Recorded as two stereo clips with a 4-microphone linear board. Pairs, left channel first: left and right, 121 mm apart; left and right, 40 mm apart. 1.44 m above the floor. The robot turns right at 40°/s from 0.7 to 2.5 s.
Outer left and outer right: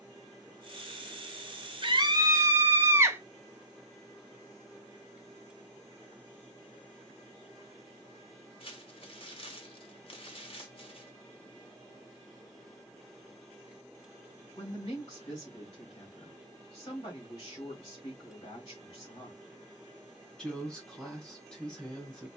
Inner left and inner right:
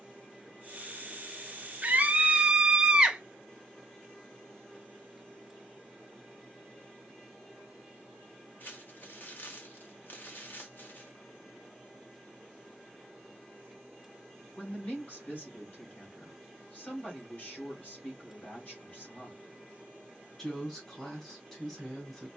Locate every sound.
1.8 s a scream: 45° right (ahead or behind), 0.8 m; by 3.2 s 20° right (ahead or behind), 0.8 m
8.6 s crumpling: 50° left (ahead or behind), 1.1 m
14.6 s a woman speaking: 35° left (ahead or behind), 3.5 m
20.4 s a woman speaking: 5° left (ahead or behind), 1.7 m